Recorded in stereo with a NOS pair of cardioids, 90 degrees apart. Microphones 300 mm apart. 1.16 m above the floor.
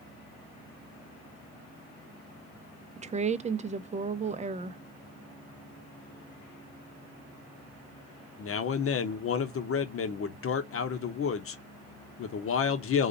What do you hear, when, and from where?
3.0 s a woman speaking: 25° right, 0.6 m
8.4 s a man speaking: 45° left, 1.1 m